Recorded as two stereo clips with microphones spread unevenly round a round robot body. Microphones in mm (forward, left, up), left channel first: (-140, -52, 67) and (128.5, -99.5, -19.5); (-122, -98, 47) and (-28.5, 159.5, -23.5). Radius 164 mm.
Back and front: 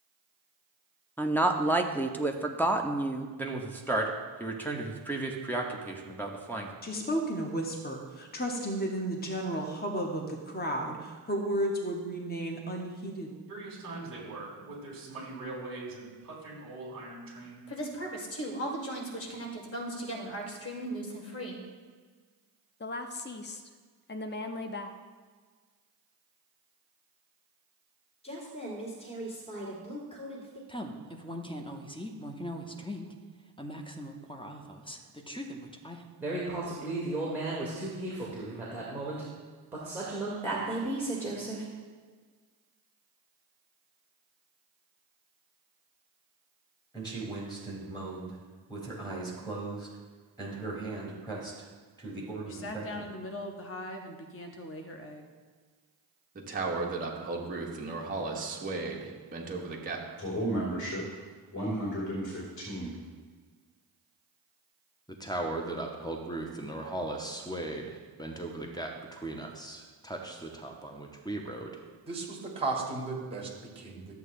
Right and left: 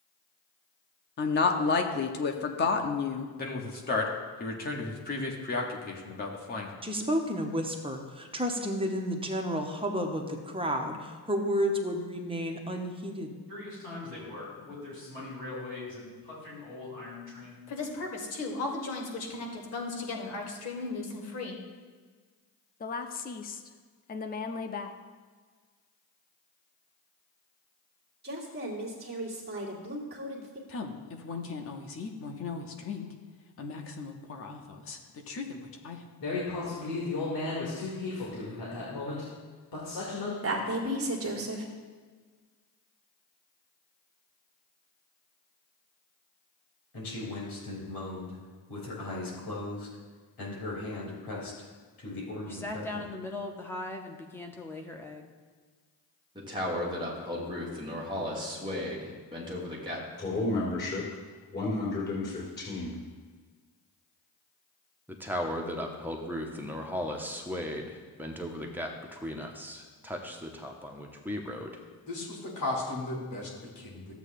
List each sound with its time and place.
1.2 s a woman speaking: 75° right, 0.6 m
3.4 s a man speaking: 70° right, 1.0 m
6.8 s a woman speaking: 105° left, 0.8 m
13.5 s a man speaking: 40° right, 4.5 m
17.7 s a woman speaking: 145° right, 2 m
22.8 s a woman speaking: 155° right, 0.6 m
28.2 s a woman speaking: 90° left, 1.8 m
30.7 s a woman speaking: 100° right, 0.9 m
36.2 s a man speaking: 85° right, 1.8 m
40.4 s a woman speaking: 80° left, 1.5 m
46.9 s a man speaking: 110° right, 4 m
52.5 s a woman speaking: 145° left, 0.7 m
56.4 s a man speaking: 15° left, 1.3 m
60.2 s a man speaking: 170° right, 2.5 m
65.1 s a man speaking: 70° left, 0.7 m
72.1 s a man speaking: 70° right, 2.5 m